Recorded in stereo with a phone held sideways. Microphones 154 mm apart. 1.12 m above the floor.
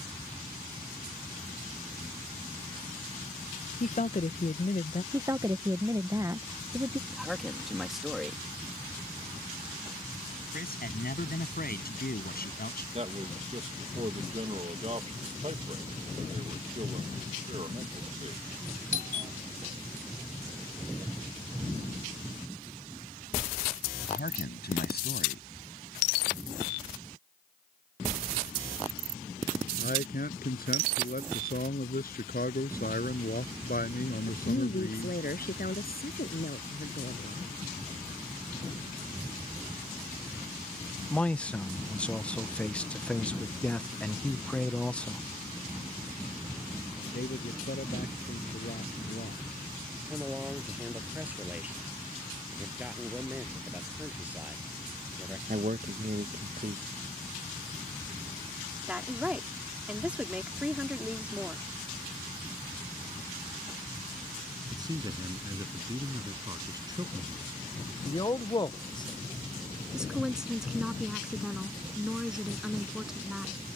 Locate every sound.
3.8 s a woman speaking: 50° left (ahead or behind)
5.1 s a woman speaking: 20° right (ahead or behind)
7.1 s a man speaking: centre (ahead or behind)
10.5 s a man speaking: 70° left (ahead or behind)
12.9 s a man speaking: 40° right (ahead or behind)
18.9 s a doorbell: 55° left (ahead or behind)
24.0 s a man speaking: 85° left
29.8 s a man speaking: 65° left (ahead or behind)
34.3 s a woman speaking: 70° left (ahead or behind)
41.1 s a man speaking: 5° left (ahead or behind)
47.0 s a man speaking: 75° left (ahead or behind)
49.9 s a man speaking: 10° right (ahead or behind)
55.5 s a man speaking: 65° right (ahead or behind)
58.9 s a woman speaking: 10° right (ahead or behind)
64.7 s a man speaking: 25° right (ahead or behind)
68.0 s a man speaking: 30° left (ahead or behind)
69.9 s a woman speaking: 5° right (ahead or behind)